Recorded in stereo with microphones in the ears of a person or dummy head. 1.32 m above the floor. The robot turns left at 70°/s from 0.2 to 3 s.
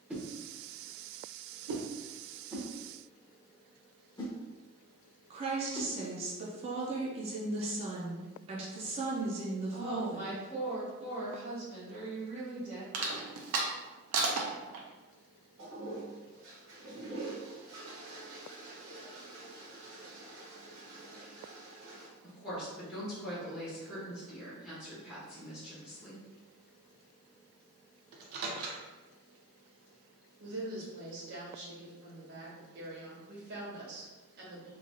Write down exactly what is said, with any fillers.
Christ says the Father is in the Son, and the Son is in the Father. Oh, my poor, poor husband, are you really dead? Of course, but don't spoil the lace curtains, dear, answered Patsy mischievously. Linda's place down, she from the back of Gary on. We found us. And the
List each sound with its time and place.
0.1 s a whoosh: 10° right (ahead or behind), 0.8 m; by 5.9 s 25° left (ahead or behind), 0.8 m
5.3 s a woman speaking: 30° right (ahead or behind), 0.5 m
9.7 s a woman speaking: 10° right (ahead or behind), 1.9 m
12.9 s crushing: 80° right, 0.7 m
15.6 s a toilet flushing: 70° right (ahead or behind), 1.6 m
22.2 s a woman speaking: 5° right (ahead or behind), 1.2 m
28.1 s a microwave: 55° right (ahead or behind), 0.6 m
30.4 s a woman speaking: 60° right (ahead or behind), 1.7 m